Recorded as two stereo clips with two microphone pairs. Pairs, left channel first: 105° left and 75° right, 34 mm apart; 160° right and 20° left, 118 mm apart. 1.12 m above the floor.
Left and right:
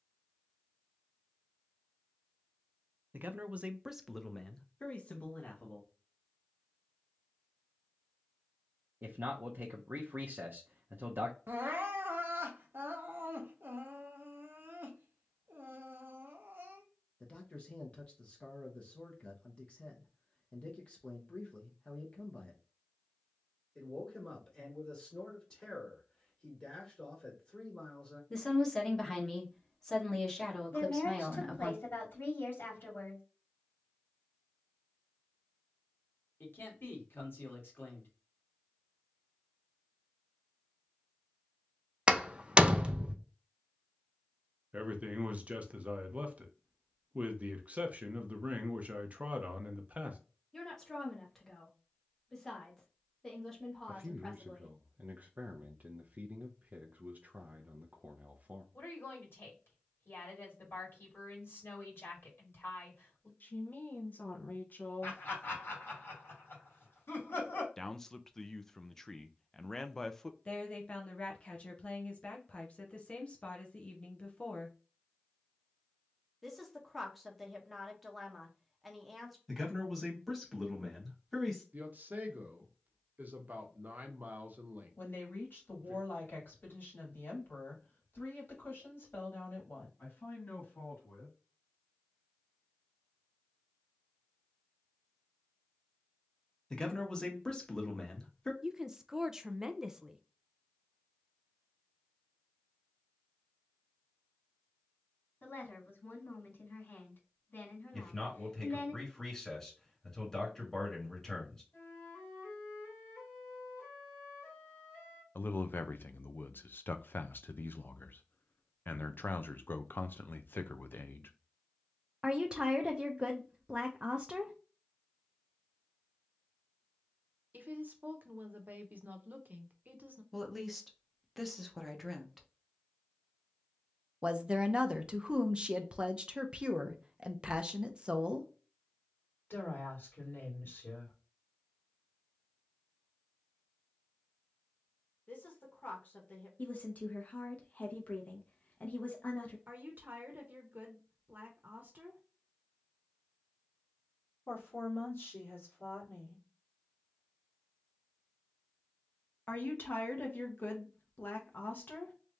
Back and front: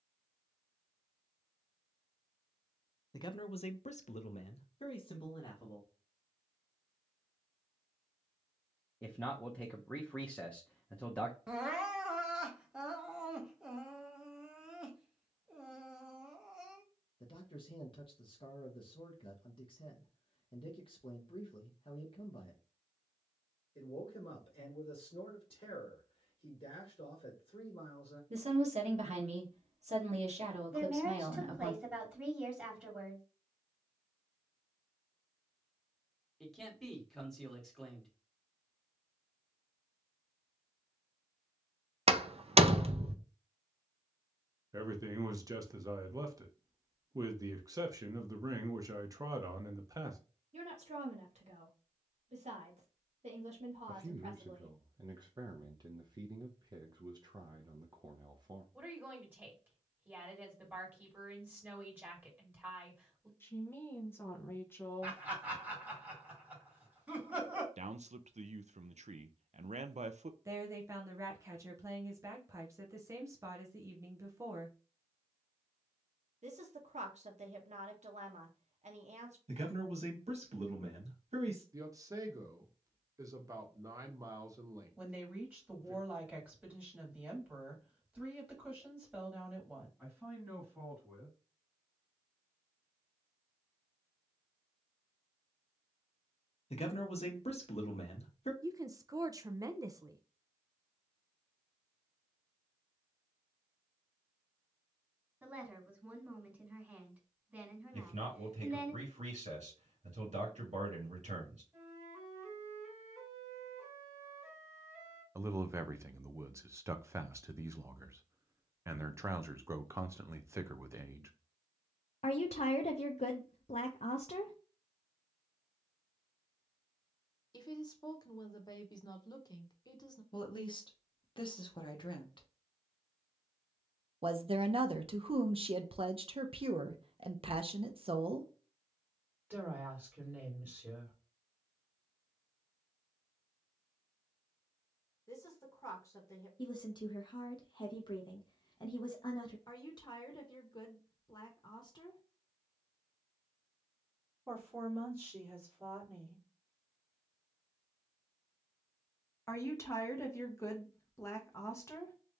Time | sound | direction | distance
3.1 | a man speaking | 100° right | 0.6 m
9.0 | a man speaking | 80° right | 0.6 m
11.5 | crying | 65° right | 0.8 m
17.2 | a man speaking | 160° left | 0.8 m
23.8 | a man speaking | 170° left | 1.6 m
28.3 | a woman speaking | 30° left | 1.3 m
30.7 | a woman speaking | 100° left | 2.5 m
36.4 | a man speaking | 115° left | 1.7 m
42.1 | a door slam | 15° right | 0.5 m
44.7 | a man speaking | 35° right | 0.8 m
50.5 | a woman speaking | 30° left | 1.9 m
53.9 | a man speaking | 35° right | 0.6 m
58.7 | a woman speaking | 95° left | 2.5 m
63.4 | a woman speaking | 130° left | 0.9 m
65.0 | laughter | 100° left | 2.5 m
67.8 | a man speaking | 25° left | 0.5 m
70.5 | a woman speaking | 70° left | 0.7 m
76.4 | a woman speaking | 15° left | 1.1 m
79.5 | a man speaking | 15° left | 1.7 m
81.7 | a man speaking | 40° right | 0.9 m
85.0 | a woman speaking | 95° left | 2.5 m
90.0 | a man speaking | 110° left | 2 m
96.7 | a man speaking | 175° left | 1.1 m
98.6 | a woman speaking | 10° right | 0.5 m
105.4 | a woman speaking | 95° left | 2.5 m
107.9 | a man speaking | 30° left | 2.5 m
111.7 | a flute | 90° left | 2.5 m
115.3 | a man speaking | 85° left | 0.6 m
122.2 | a woman speaking | 140° right | 0.5 m
127.5 | a woman speaking | 105° right | 0.8 m
130.3 | a woman speaking | 160° right | 0.8 m
134.2 | a woman speaking | 15° right | 0.7 m
139.5 | a woman speaking | 95° left | 2 m
145.3 | a woman speaking | 140° left | 1.5 m
146.6 | a woman speaking | 150° left | 0.9 m
149.7 | a woman speaking | 105° right | 0.9 m
154.5 | a woman speaking | 95° left | 2 m
159.5 | a woman speaking | 135° left | 1.1 m